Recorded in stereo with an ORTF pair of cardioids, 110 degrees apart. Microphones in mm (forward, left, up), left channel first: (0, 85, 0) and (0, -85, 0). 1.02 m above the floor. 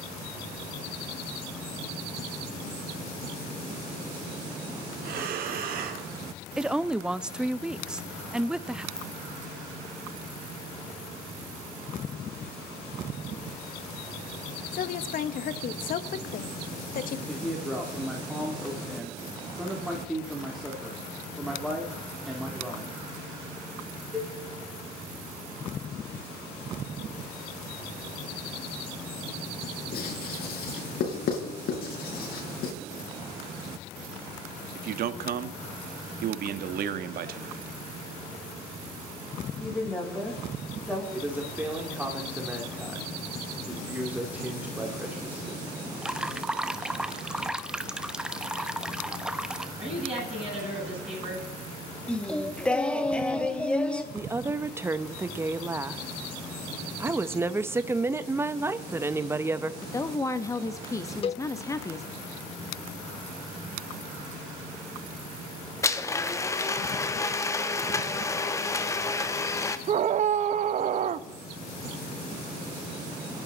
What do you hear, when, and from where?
5.0 s breathing: 60° right, 2 m
6.6 s a woman speaking: 5° right, 0.5 m
9.0 s a ringtone: 5° left, 3.5 m
14.7 s a woman speaking: 55° left, 1.2 m
17.3 s a man speaking: straight ahead, 3 m
24.1 s a cowbell: 5° left, 7 m
29.9 s writing: 65° left, 5.5 m
34.8 s a man speaking: 60° right, 1.4 m
39.6 s a woman speaking: 5° left, 9.5 m
41.1 s a man speaking: 10° right, 2.5 m
46.0 s dripping: 5° right, 0.8 m
49.8 s a woman speaking: 10° right, 10 m
52.1 s singing: 5° left, 1.6 m
54.1 s a woman speaking: 15° right, 0.8 m
59.8 s a woman speaking: 20° left, 1.1 m
61.2 s a cowbell: 35° left, 0.5 m
65.8 s a blender: 15° left, 1.2 m
69.9 s a scream: 45° right, 0.9 m